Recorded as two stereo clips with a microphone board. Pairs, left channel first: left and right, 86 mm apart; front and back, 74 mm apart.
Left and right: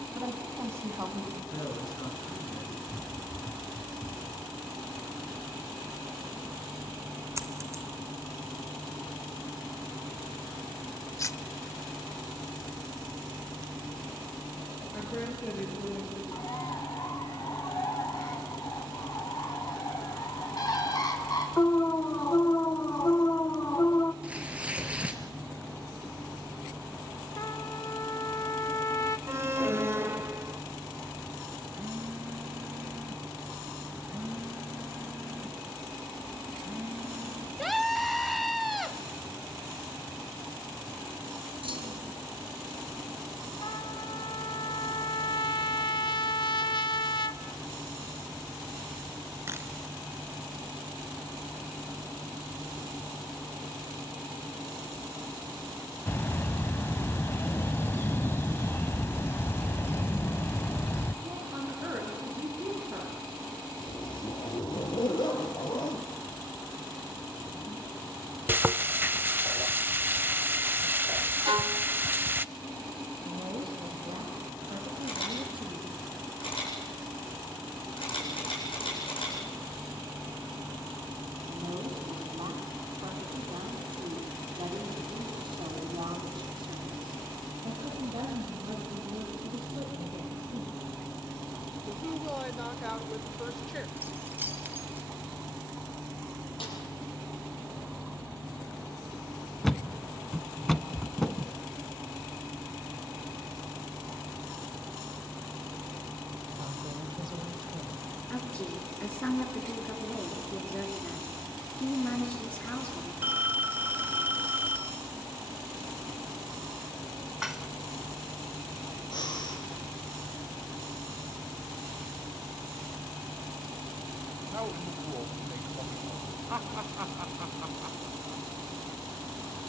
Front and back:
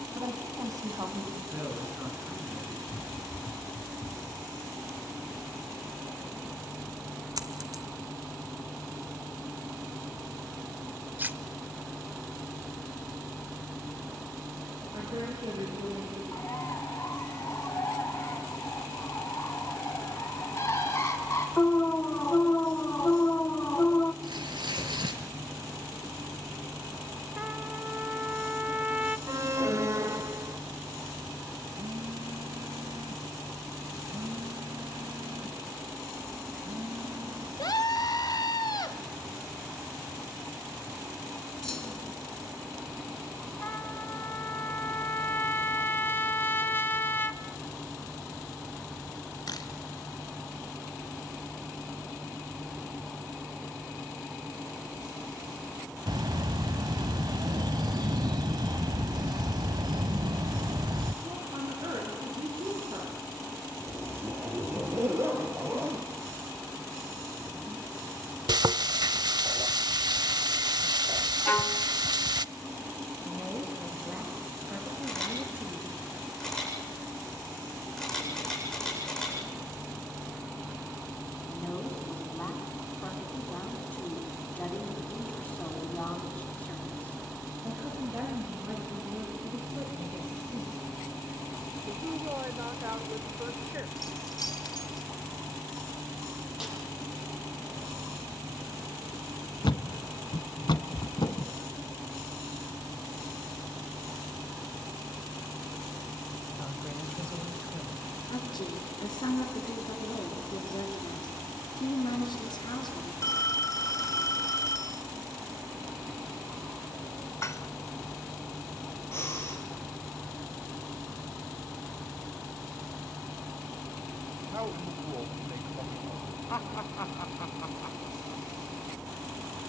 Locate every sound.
0.1 s a woman speaking: 150° right, 3.5 m
1.5 s a man speaking: 125° left, 4.5 m
2.9 s running footsteps: straight ahead, 1.6 m; by 7.3 s 20° left, 5.5 m
7.4 s a dropped coin: 145° right, 1.6 m
11.2 s cutlery clinking: 125° left, 0.7 m
14.9 s a woman speaking: 160° left, 7 m
16.3 s a bird: 50° left, 4 m
21.6 s an alarm: 50° left, 0.6 m
24.2 s tearing paper: 165° right, 3 m
27.4 s a trumpet: 120° left, 0.7 m
29.3 s an alarm: 145° right, 0.7 m
31.7 s a phone buzzing: 150° right, 1.2 m
37.6 s a scream: straight ahead, 1.9 m
41.6 s a clunk: 85° right, 3 m
43.6 s a trumpet: 60° left, 0.9 m
49.5 s a camera shutter: 30° right, 1.3 m
56.1 s a bird: 155° left, 0.7 m
61.2 s a woman speaking: 155° right, 7.5 m
63.8 s a zipper: 125° left, 3.5 m
68.5 s frying: 155° right, 0.5 m
71.5 s a violin: 70° right, 1.3 m
73.2 s a woman speaking: 115° right, 6.5 m
75.0 s a camera shutter: 85° left, 9 m
81.5 s a woman speaking: 75° right, 3.5 m
87.6 s a woman speaking: 120° right, 8 m
91.9 s a woman speaking: 175° left, 0.9 m
94.0 s keys jangling: 25° right, 1.8 m
96.6 s a snare drum: 100° left, 8 m
99.6 s a thud: 5° left, 1.3 m
106.6 s a woman speaking: 75° right, 2.5 m
108.3 s a woman speaking: 15° left, 5 m
113.2 s a phone ringing: 30° right, 0.6 m
117.4 s dishes clattering: 10° right, 0.9 m
119.1 s breathing: 55° left, 3.5 m
124.5 s a man speaking: 145° right, 1.6 m
126.5 s laughter: 35° right, 1.7 m